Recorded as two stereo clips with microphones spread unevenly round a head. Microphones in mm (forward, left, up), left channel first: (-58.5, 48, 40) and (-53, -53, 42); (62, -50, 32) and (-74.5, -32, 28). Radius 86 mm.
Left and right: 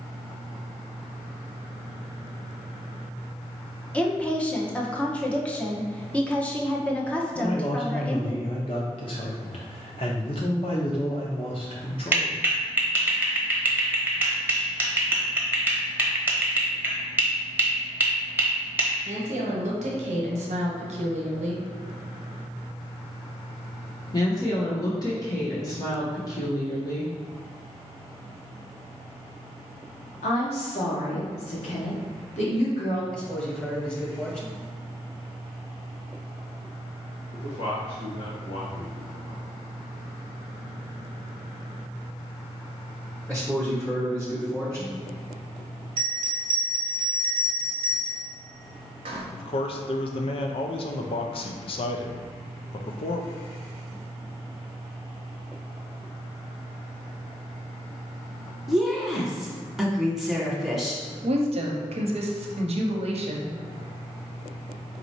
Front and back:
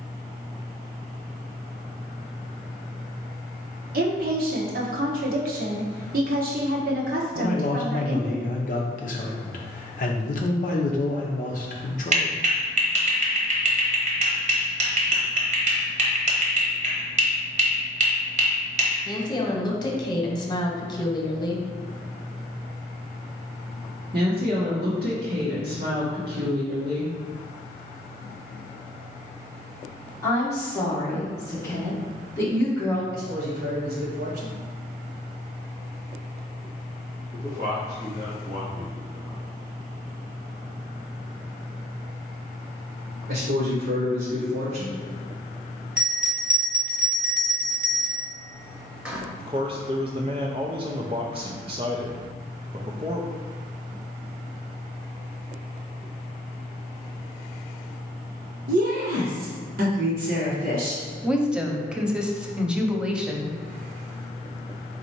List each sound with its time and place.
3.9 s a woman speaking: 170° left, 0.9 m
7.3 s a man speaking: 35° left, 0.6 m
12.1 s a clap: 160° right, 1.0 m
19.1 s a woman speaking: 65° right, 0.9 m
24.1 s a woman speaking: 140° left, 0.9 m
30.2 s a woman speaking: 65° left, 1.3 m
33.1 s a man speaking: 175° left, 1.6 m
37.3 s a man speaking: 100° left, 1.4 m
43.3 s a man speaking: 175° left, 1.1 m
46.0 s a bell: 105° right, 0.9 m
49.3 s a man speaking: 115° left, 0.6 m
58.7 s a woman speaking: 175° right, 1.4 m
61.2 s a woman speaking: 105° right, 0.8 m